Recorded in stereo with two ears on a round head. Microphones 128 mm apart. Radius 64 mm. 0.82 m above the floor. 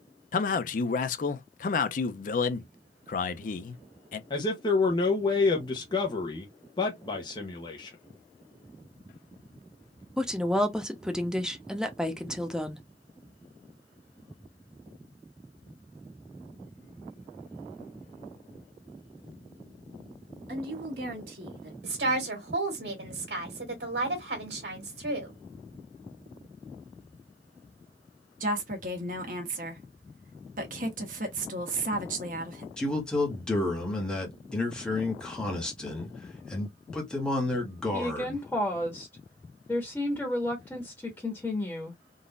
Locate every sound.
0.3 s a man speaking: 55° left (ahead or behind), 0.6 m
4.3 s a man speaking: 30° left (ahead or behind), 0.8 m
10.2 s a woman speaking: 5° right (ahead or behind), 0.7 m
20.5 s a woman speaking: 75° right (ahead or behind), 1.6 m
21.8 s a woman speaking: 75° right (ahead or behind), 1.7 m
28.4 s a woman speaking: 55° right (ahead or behind), 1.1 m
32.8 s a man speaking: 5° left (ahead or behind), 1.5 m
37.9 s a woman speaking: 10° left (ahead or behind), 1.2 m